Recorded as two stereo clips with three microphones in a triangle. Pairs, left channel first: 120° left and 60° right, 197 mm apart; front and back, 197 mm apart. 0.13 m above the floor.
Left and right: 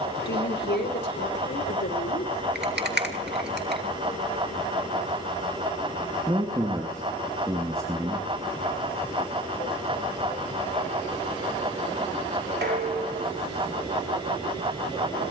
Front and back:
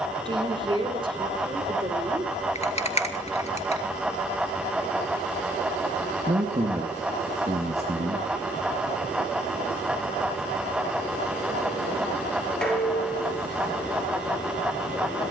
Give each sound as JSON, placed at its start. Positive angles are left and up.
{"t": 0.2, "sound": "a woman speaking", "azimuth_deg": 115, "distance_m": 4.0}
{"t": 2.5, "sound": "a rattle", "azimuth_deg": -50, "distance_m": 2.5}
{"t": 6.3, "sound": "a man speaking", "azimuth_deg": -125, "distance_m": 2.5}
{"t": 12.6, "sound": "dishes clattering", "azimuth_deg": -85, "distance_m": 5.5}